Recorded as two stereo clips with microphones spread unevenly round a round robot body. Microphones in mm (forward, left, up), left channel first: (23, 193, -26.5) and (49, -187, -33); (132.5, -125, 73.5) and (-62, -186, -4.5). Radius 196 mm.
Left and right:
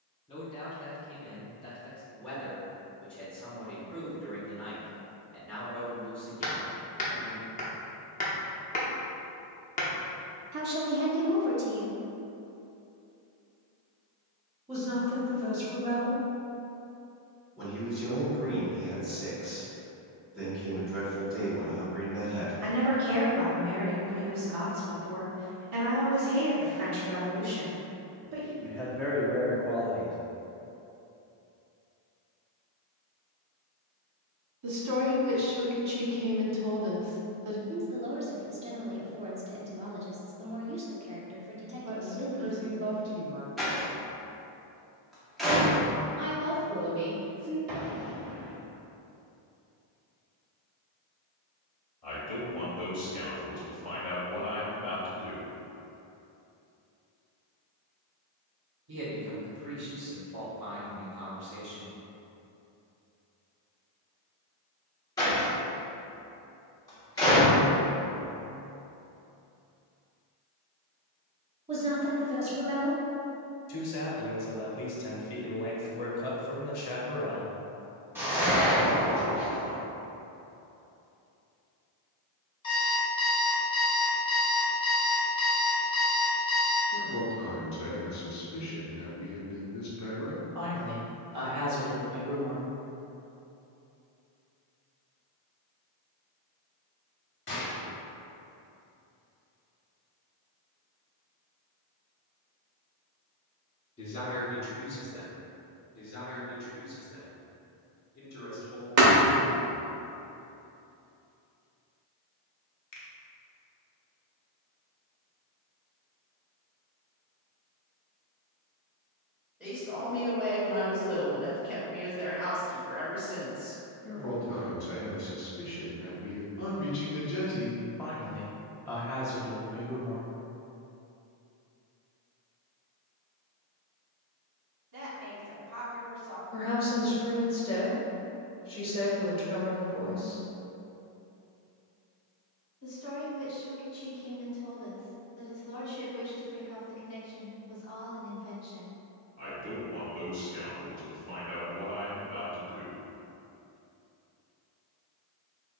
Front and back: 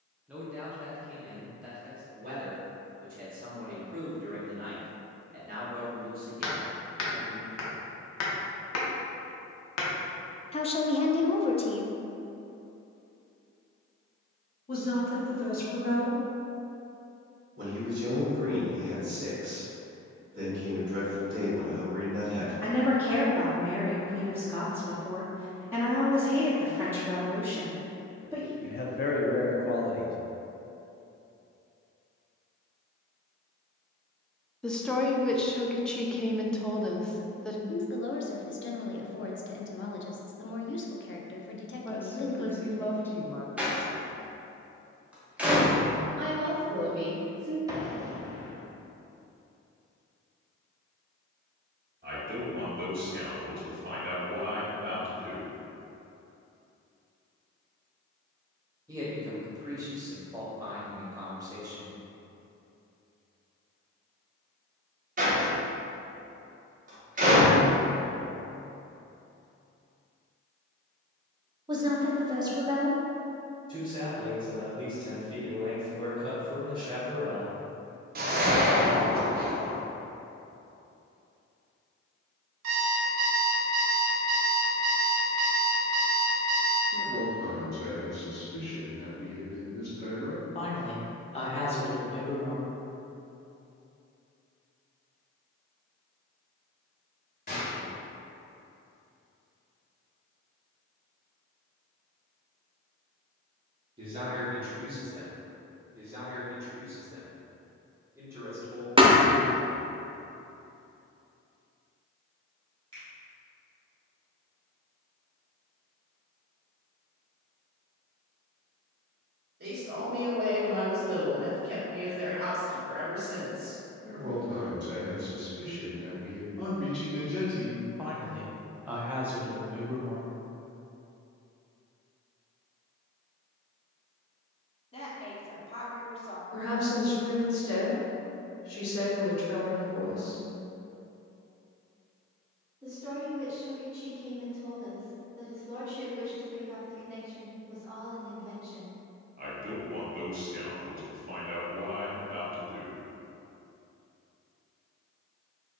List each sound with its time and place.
0.3 s a man speaking: 160° left, 0.6 m
2.1 s a man speaking: straight behind, 1.3 m
6.4 s hammering: 25° left, 0.7 m
10.5 s a woman speaking: 60° right, 0.6 m
14.7 s a woman speaking: 30° right, 1.3 m
17.6 s a man speaking: straight behind, 1.6 m
22.6 s a woman speaking: 75° right, 1.0 m
28.6 s a man speaking: 10° left, 0.5 m
34.6 s a woman speaking: 95° right, 0.7 m
37.7 s a woman speaking: 20° right, 0.7 m
41.9 s a woman speaking: 90° right, 0.7 m
43.6 s a door slam: 175° right, 0.7 m
46.2 s a woman speaking: 135° right, 1.5 m
47.7 s an explosion: 110° right, 1.0 m
52.0 s a man speaking: 165° left, 1.8 m
58.9 s a man speaking: 105° right, 1.4 m
65.2 s a door slam: 175° left, 0.9 m
71.7 s a woman speaking: 150° right, 0.7 m
73.7 s a man speaking: 100° left, 0.9 m
78.2 s a whoosh: 170° right, 0.5 m
82.6 s an alarm clock: 175° left, 0.5 m
86.9 s a man speaking: 75° left, 0.8 m
90.5 s a woman speaking: 55° right, 1.5 m
97.5 s a gunshot: 70° left, 1.4 m
104.0 s a man speaking: 165° left, 0.8 m
106.0 s a man speaking: 155° left, 1.4 m
109.0 s a thud: 95° right, 0.9 m
112.9 s a finger snap: 145° left, 0.8 m
119.6 s a man speaking: 170° right, 1.8 m
124.0 s a man speaking: 140° left, 1.8 m
126.6 s a man speaking: 130° left, 0.9 m
128.0 s a woman speaking: 170° left, 0.6 m
134.9 s a woman speaking: 60° right, 1.3 m
136.5 s a woman speaking: 20° left, 1.5 m
142.8 s a woman speaking: 135° left, 1.3 m
149.4 s a man speaking: 140° right, 1.6 m